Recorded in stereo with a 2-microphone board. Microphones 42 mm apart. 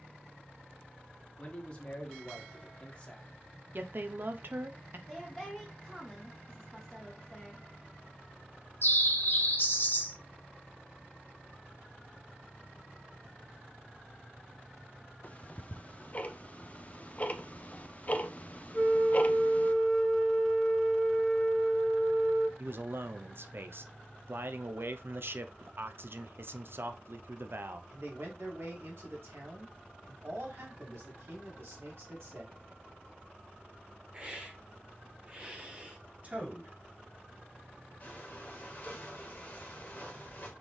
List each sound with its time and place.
1.4 s a man speaking: 25° left (ahead or behind), 1.3 m
3.7 s a woman speaking: 50° right (ahead or behind), 0.7 m
5.1 s a woman speaking: 5° right (ahead or behind), 1.1 m
8.8 s a bird: 50° left (ahead or behind), 0.9 m
15.2 s ticking: 35° left (ahead or behind), 0.5 m
18.7 s a flute: 5° right (ahead or behind), 0.6 m
22.6 s a man speaking: 60° right (ahead or behind), 0.5 m
27.9 s a man speaking: 65° right (ahead or behind), 1.8 m
34.1 s a hiss: 25° right (ahead or behind), 1.4 m
36.2 s a man speaking: 35° right (ahead or behind), 2.5 m
38.0 s breathing: 35° left (ahead or behind), 1.4 m